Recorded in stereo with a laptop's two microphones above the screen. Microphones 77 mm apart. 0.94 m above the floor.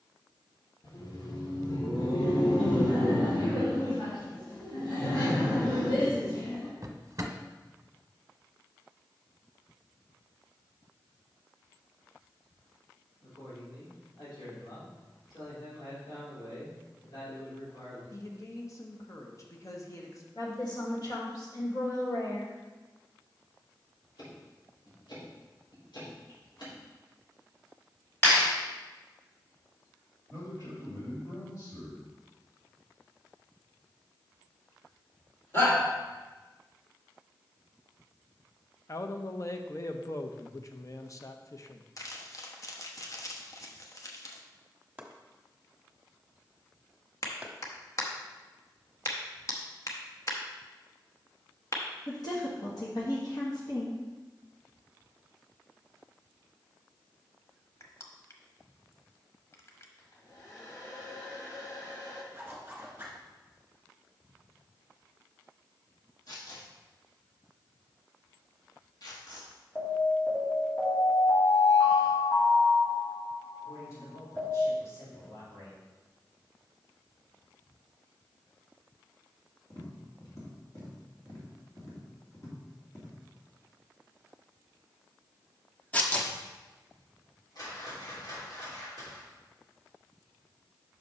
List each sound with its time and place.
0.8 s laughter: 70° left (ahead or behind), 2.5 m; by 6.7 s 65° left (ahead or behind), 4.5 m
6.8 s a drawer: 45° right (ahead or behind), 0.8 m
13.2 s a man speaking: 75° left (ahead or behind), 3.5 m
18.1 s a woman speaking: 45° left (ahead or behind), 1.0 m
20.4 s a woman speaking: 70° left (ahead or behind), 3 m
24.2 s ticking: 75° left (ahead or behind), 3.5 m
28.2 s a clap: 25° left (ahead or behind), 2.5 m
30.3 s a man speaking: 40° left (ahead or behind), 4 m
35.5 s a shout: 30° left (ahead or behind), 2.5 m
38.9 s a man speaking: 45° left (ahead or behind), 0.6 m
42.0 s crumpling: 45° left (ahead or behind), 1.1 m
45.0 s chopping: 20° right (ahead or behind), 1.1 m
47.2 s a clap: 40° left (ahead or behind), 0.9 m
52.1 s a woman speaking: 60° left (ahead or behind), 1.5 m
57.8 s crushing: 40° left (ahead or behind), 1.0 m
60.0 s a hair dryer: 50° left (ahead or behind), 1.8 m
62.3 s a zipper: 25° right (ahead or behind), 1.5 m
66.3 s tearing paper: 60° left (ahead or behind), 1.7 m
69.8 s an alarm: 30° left (ahead or behind), 2.5 m
73.6 s a man speaking: 45° left (ahead or behind), 3.5 m
79.7 s tapping: 45° left (ahead or behind), 2 m
85.9 s tearing paper: 20° left (ahead or behind), 1.1 m
87.5 s a whoosh: 55° left (ahead or behind), 3 m